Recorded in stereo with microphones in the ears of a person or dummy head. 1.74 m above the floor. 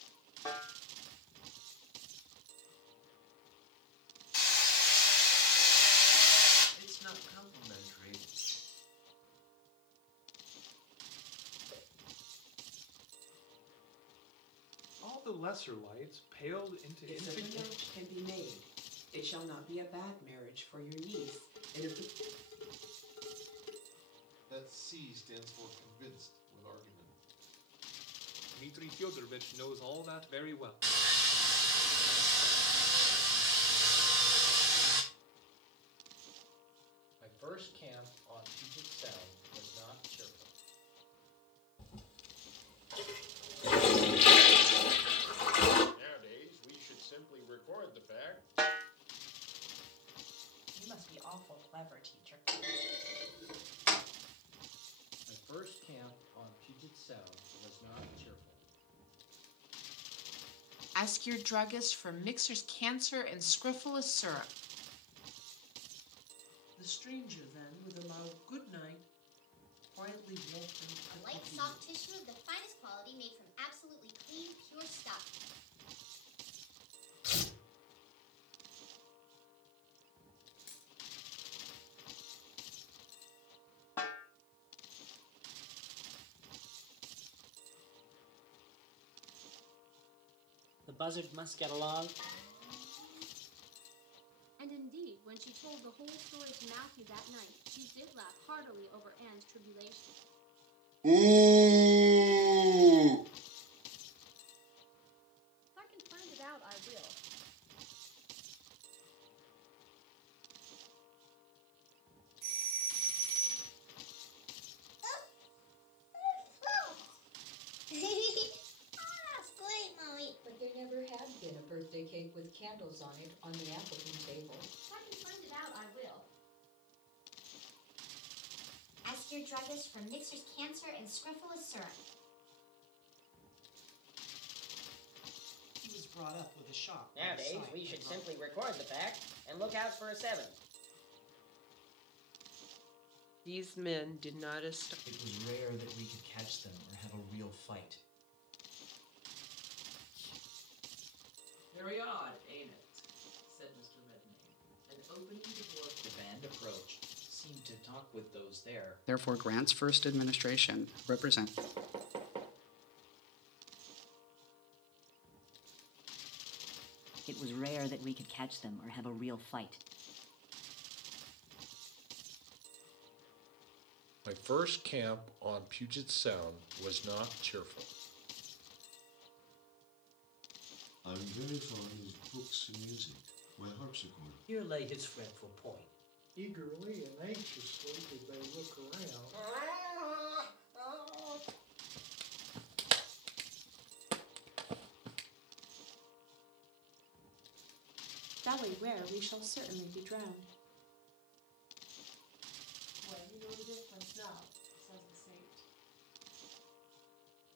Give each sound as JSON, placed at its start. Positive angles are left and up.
{"t": 0.5, "sound": "a snare drum", "side_deg": 20, "distance_m": 2.5}
{"t": 4.3, "sound": "hammering", "side_deg": 55, "distance_m": 5.5}
{"t": 6.8, "sound": "a man speaking", "side_deg": 85, "distance_m": 2.5}
{"t": 8.3, "sound": "a bird", "side_deg": 55, "distance_m": 6.5}
{"t": 11.7, "sound": "a pop", "side_deg": 5, "distance_m": 2.5}
{"t": 15.0, "sound": "a man speaking", "side_deg": 45, "distance_m": 1.6}
{"t": 17.1, "sound": "a woman speaking", "side_deg": 35, "distance_m": 7.5}
{"t": 21.1, "sound": "dishes clattering", "side_deg": 75, "distance_m": 4.0}
{"t": 24.5, "sound": "a man speaking", "side_deg": -15, "distance_m": 4.0}
{"t": 28.6, "sound": "a man speaking", "side_deg": 65, "distance_m": 1.4}
{"t": 30.8, "sound": "sawing", "side_deg": -5, "distance_m": 1.6}
{"t": 37.2, "sound": "a man speaking", "side_deg": 5, "distance_m": 3.0}
{"t": 41.8, "sound": "a toilet flushing", "side_deg": 40, "distance_m": 1.3}
{"t": 46.0, "sound": "a man speaking", "side_deg": 65, "distance_m": 1.9}
{"t": 48.6, "sound": "a snare drum", "side_deg": 0, "distance_m": 2.0}
{"t": 50.8, "sound": "a woman speaking", "side_deg": 0, "distance_m": 3.5}
{"t": 52.5, "sound": "a clunk", "side_deg": 10, "distance_m": 3.0}
{"t": 55.3, "sound": "a man speaking", "side_deg": 70, "distance_m": 1.3}
{"t": 57.8, "sound": "a whoosh", "side_deg": -40, "distance_m": 1.0}
{"t": 61.0, "sound": "a woman speaking", "side_deg": 75, "distance_m": 0.9}
{"t": 66.8, "sound": "a woman speaking", "side_deg": 70, "distance_m": 3.5}
{"t": 71.1, "sound": "a woman speaking", "side_deg": 70, "distance_m": 3.0}
{"t": 77.2, "sound": "tearing paper", "side_deg": 70, "distance_m": 3.0}
{"t": 80.7, "sound": "a dropped coin", "side_deg": 35, "distance_m": 2.5}
{"t": 84.0, "sound": "a snare drum", "side_deg": 15, "distance_m": 1.7}
{"t": 90.9, "sound": "a man speaking", "side_deg": -20, "distance_m": 1.0}
{"t": 92.2, "sound": "a bell", "side_deg": 25, "distance_m": 7.5}
{"t": 94.6, "sound": "a woman speaking", "side_deg": -85, "distance_m": 0.8}
{"t": 101.0, "sound": "a shout", "side_deg": -35, "distance_m": 1.0}
{"t": 105.8, "sound": "a woman speaking", "side_deg": 0, "distance_m": 1.0}
{"t": 112.4, "sound": "a doorbell", "side_deg": -40, "distance_m": 2.5}
{"t": 115.0, "sound": "a child speaking", "side_deg": 40, "distance_m": 2.0}
{"t": 120.4, "sound": "a woman speaking", "side_deg": -10, "distance_m": 5.0}
{"t": 124.9, "sound": "a woman speaking", "side_deg": 10, "distance_m": 6.0}
{"t": 129.0, "sound": "a woman speaking", "side_deg": 30, "distance_m": 5.5}
{"t": 135.8, "sound": "a man speaking", "side_deg": 65, "distance_m": 3.0}
{"t": 137.2, "sound": "a man speaking", "side_deg": -10, "distance_m": 2.0}
{"t": 143.4, "sound": "a woman speaking", "side_deg": 0, "distance_m": 0.5}
{"t": 145.1, "sound": "a man speaking", "side_deg": 70, "distance_m": 2.5}
{"t": 150.1, "sound": "whispering", "side_deg": 70, "distance_m": 1.5}
{"t": 151.7, "sound": "a woman speaking", "side_deg": 30, "distance_m": 6.5}
{"t": 156.0, "sound": "a man speaking", "side_deg": 35, "distance_m": 6.0}
{"t": 159.1, "sound": "a man speaking", "side_deg": 65, "distance_m": 0.6}
{"t": 161.6, "sound": "knocking", "side_deg": -20, "distance_m": 1.1}
{"t": 167.3, "sound": "a man speaking", "side_deg": 10, "distance_m": 0.5}
{"t": 174.2, "sound": "a man speaking", "side_deg": -55, "distance_m": 0.8}
{"t": 181.0, "sound": "a man speaking", "side_deg": 65, "distance_m": 3.0}
{"t": 184.5, "sound": "a man speaking", "side_deg": 45, "distance_m": 1.9}
{"t": 186.4, "sound": "a man speaking", "side_deg": -20, "distance_m": 2.5}
{"t": 189.3, "sound": "crying", "side_deg": -10, "distance_m": 2.5}
{"t": 191.5, "sound": "a clap", "side_deg": -25, "distance_m": 0.5}
{"t": 198.4, "sound": "a woman speaking", "side_deg": -60, "distance_m": 1.4}
{"t": 203.0, "sound": "a woman speaking", "side_deg": 25, "distance_m": 3.5}